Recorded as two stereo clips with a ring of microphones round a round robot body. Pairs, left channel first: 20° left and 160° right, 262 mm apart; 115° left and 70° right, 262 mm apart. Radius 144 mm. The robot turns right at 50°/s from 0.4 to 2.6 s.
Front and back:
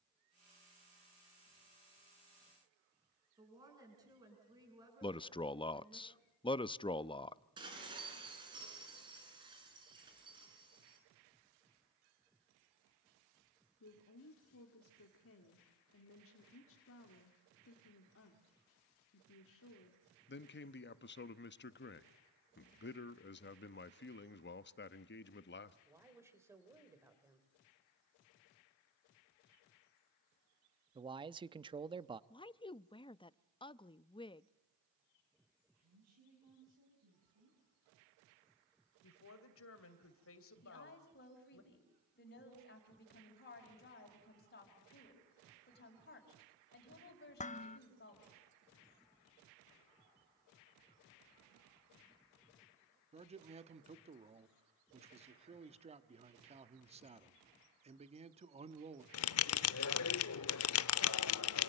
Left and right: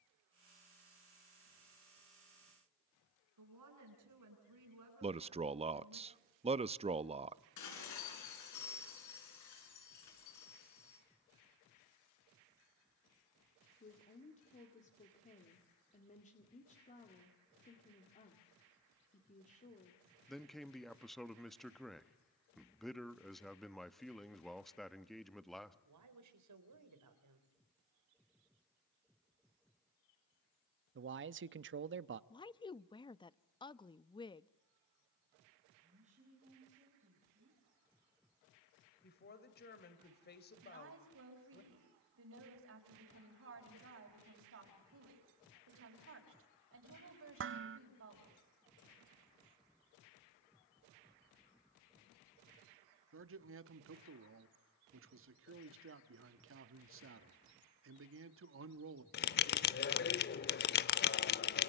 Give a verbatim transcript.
Let us draw lots. Let us draw a lot. Who has only called this bouquet and mentioned each flower thinking of Aunt, and be assured. Then came the episode of Mister Gray. Bitter as have been my feelings whilst that engagement lasted. Why was she so worried about him? The wise who control their body. Why do you wear that ugly wig? Before the German could face about... The eyes glow freely. The nose, after becoming hard and dry, becomes soft and fluid. The tongue parched, and total version of the food follows. Sergeant Mantham took the roll, which was securely strapped behind Calhoun's saddle, and began to unroll it.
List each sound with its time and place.
3.4 s a woman speaking: 80° right, 9 m
5.0 s a man speaking: 30° right, 0.5 m
7.6 s dishes clattering: 130° left, 6 m
13.8 s a woman speaking: 55° left, 2 m
20.3 s a man speaking: 25° left, 0.9 m
25.9 s a woman speaking: 75° right, 3.5 m
30.9 s a man speaking: 90° right, 0.7 m
32.3 s a woman speaking: 65° left, 0.5 m
35.7 s a woman speaking: 130° right, 5.5 m
39.0 s a woman speaking: 60° left, 3 m
40.6 s a woman speaking: 30° right, 5 m
47.4 s dishes clattering: 35° right, 0.7 m
53.1 s a man speaking: 95° right, 1.2 m
59.1 s a bell: 60° left, 0.6 m